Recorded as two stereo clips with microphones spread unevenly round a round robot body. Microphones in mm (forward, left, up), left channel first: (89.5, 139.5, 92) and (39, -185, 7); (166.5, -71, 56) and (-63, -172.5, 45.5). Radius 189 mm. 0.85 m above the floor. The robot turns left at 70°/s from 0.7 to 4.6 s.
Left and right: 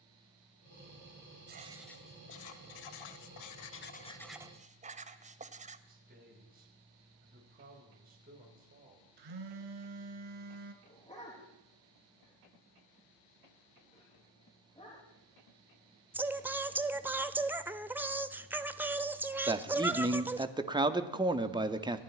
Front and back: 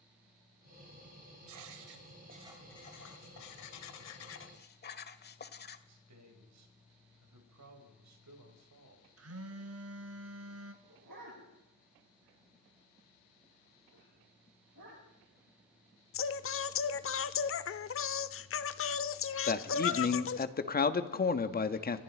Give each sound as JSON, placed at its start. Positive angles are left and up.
{"t": 1.5, "sound": "writing", "azimuth_deg": -165, "distance_m": 1.4}
{"t": 5.9, "sound": "a man speaking", "azimuth_deg": -165, "distance_m": 5.0}
{"t": 9.2, "sound": "a phone buzzing", "azimuth_deg": -130, "distance_m": 2.0}
{"t": 10.8, "sound": "a dog barking", "azimuth_deg": 160, "distance_m": 10.0}
{"t": 16.1, "sound": "singing", "azimuth_deg": -10, "distance_m": 1.1}
{"t": 19.5, "sound": "a man speaking", "azimuth_deg": -30, "distance_m": 1.9}